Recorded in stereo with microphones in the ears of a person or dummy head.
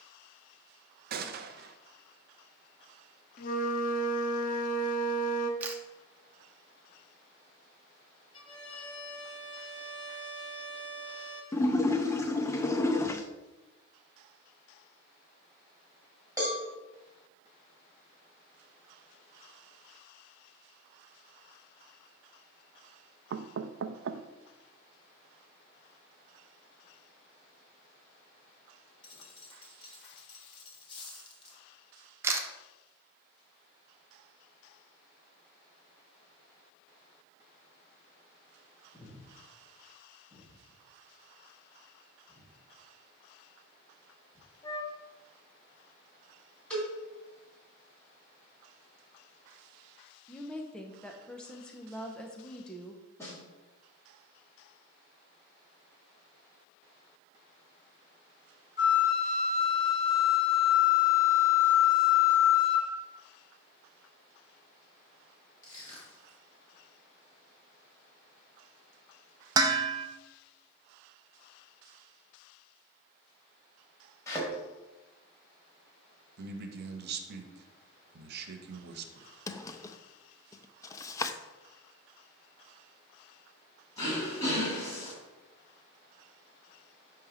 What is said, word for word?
You may think that persons who love as we do Then he began to speak in a shaking whisper.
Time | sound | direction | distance
1.1 | a gunshot | 50° right (ahead or behind) | 0.6 m
3.4 | a flute | 45° left (ahead or behind) | 1.2 m
5.6 | a camera shutter | 10° right (ahead or behind) | 0.9 m
8.3 | a violin | 30° left (ahead or behind) | 1.6 m
11.5 | a splash | 20° left (ahead or behind) | 0.6 m
16.4 | a cowbell | 10° right (ahead or behind) | 2 m
23.3 | knocking | 70° right (ahead or behind) | 0.6 m
29.0 | a dropped coin | 25° left (ahead or behind) | 1.5 m
32.2 | a camera shutter | 20° right (ahead or behind) | 0.9 m
38.9 | breathing | 25° left (ahead or behind) | 1.8 m
44.6 | a flute | 20° left (ahead or behind) | 0.7 m
46.7 | a cowbell | centre (ahead or behind) | 3 m
50.3 | a woman speaking | 5° left (ahead or behind) | 0.8 m
53.2 | a snare drum | 20° left (ahead or behind) | 2.5 m
58.8 | a flute | 60° left (ahead or behind) | 2.5 m
65.6 | crushing | 20° left (ahead or behind) | 2.5 m
69.5 | dishes clattering | 30° right (ahead or behind) | 0.9 m
74.3 | a thud | 15° left (ahead or behind) | 3 m
76.4 | a man speaking | 65° right (ahead or behind) | 1.2 m
79.5 | a drawer | 15° left (ahead or behind) | 0.5 m
84.0 | throat clearing | 15° left (ahead or behind) | 4.5 m